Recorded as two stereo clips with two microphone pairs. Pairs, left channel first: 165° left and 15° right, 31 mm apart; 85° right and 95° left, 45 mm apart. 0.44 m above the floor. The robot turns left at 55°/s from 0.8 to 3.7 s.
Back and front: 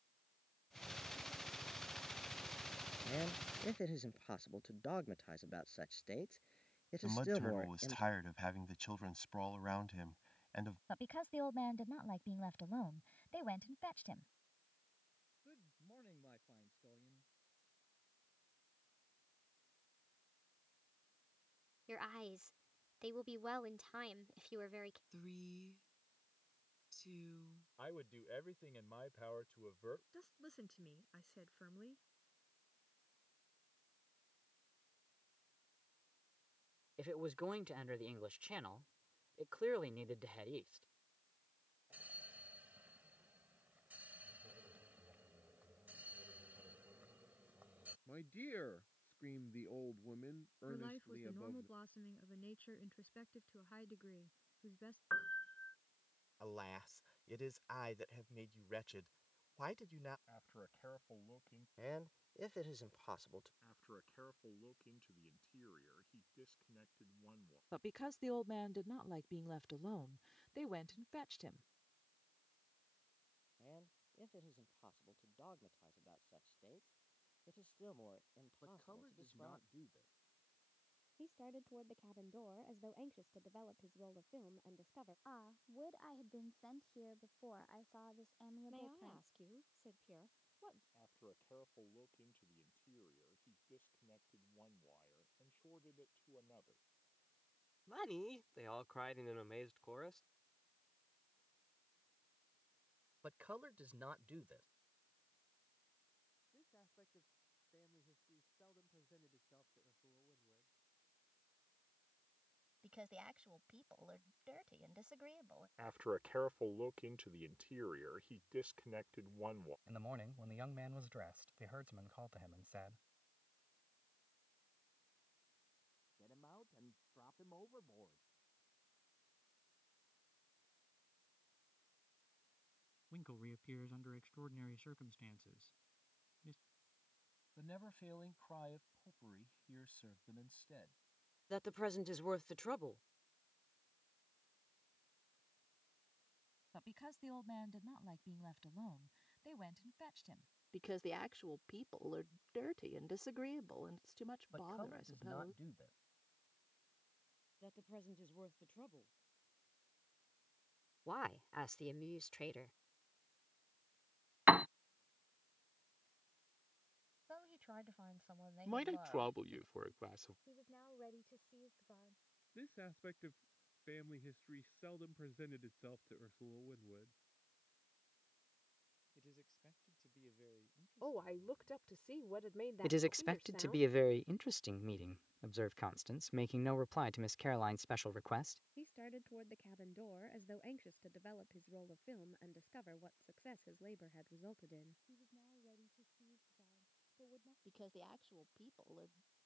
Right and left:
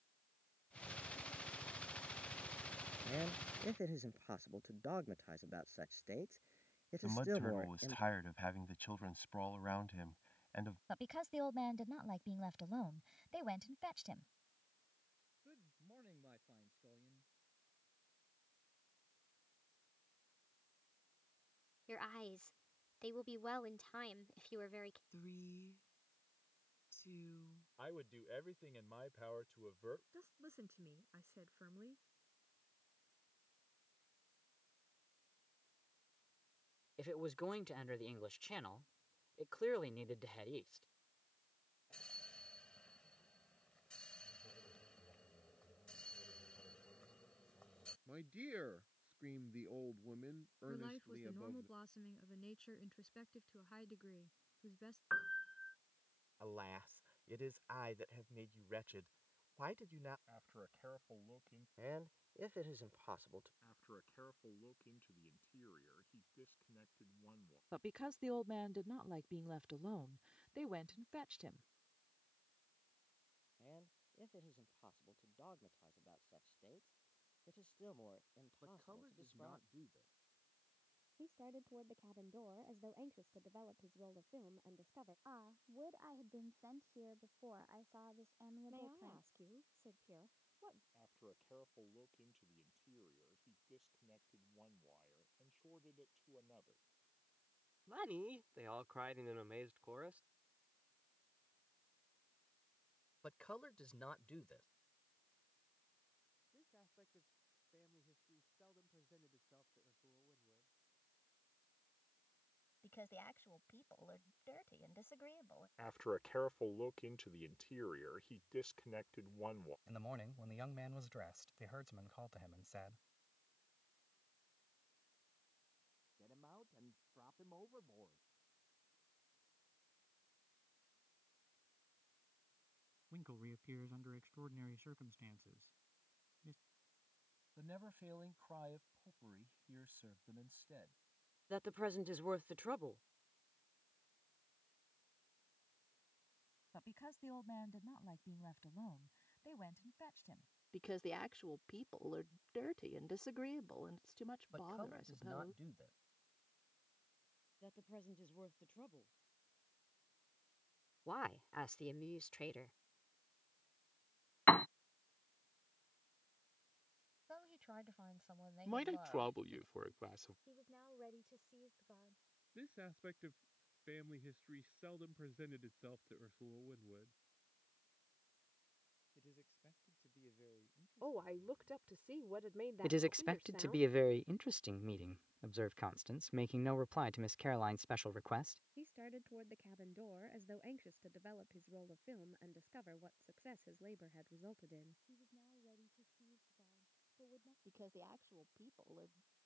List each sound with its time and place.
3.0 s a man speaking: 140° left; by 8.0 s 105° left
7.0 s a man speaking: 130° right
10.9 s a woman speaking: 175° left
15.4 s a man speaking: 145° left
21.9 s a woman speaking: 50° right
25.1 s a woman speaking: 105° right
27.8 s a man speaking: 165° right
30.1 s a woman speaking: 85° left
37.0 s a man speaking: 15° right
41.9 s a bell: 20° right
48.1 s a man speaking: 155° left
50.7 s a woman speaking: 160° right
55.1 s a piano: 175° right
56.4 s a man speaking: 85° left
60.3 s a man speaking: 155° left
61.8 s a man speaking: 85° left
63.6 s a man speaking: 130° right
67.7 s a woman speaking: 100° left
73.6 s a man speaking: 150° right
78.6 s a man speaking: 140° left
81.2 s a woman speaking: 70° left
85.2 s a woman speaking: 95° left
88.7 s a woman speaking: 70° left
90.9 s a man speaking: straight behind
97.9 s a man speaking: 100° left
103.2 s a man speaking: 25° right
106.5 s a man speaking: 170° right
112.8 s a woman speaking: 65° right
115.8 s a man speaking: 20° right
119.9 s a man speaking: 10° left
126.2 s a man speaking: 170° left
133.1 s a man speaking: 120° left
137.6 s a man speaking: 135° left
141.5 s a woman speaking: 110° left
146.7 s a woman speaking: 95° right
150.7 s a woman speaking: 130° right
154.5 s a man speaking: 165° left
157.6 s a woman speaking: 145° right
161.1 s a woman speaking: 140° right
164.5 s a piano: 45° right
167.3 s a woman speaking: 25° left
168.7 s a man speaking: 25° left
170.5 s a woman speaking: 165° left
172.6 s a man speaking: 155° left
179.2 s a man speaking: 115° right
181.0 s a woman speaking: 130° left
182.8 s a man speaking: 75° left
188.8 s a woman speaking: 135° left
195.1 s a woman speaking: 150° right
197.7 s a woman speaking: 85° left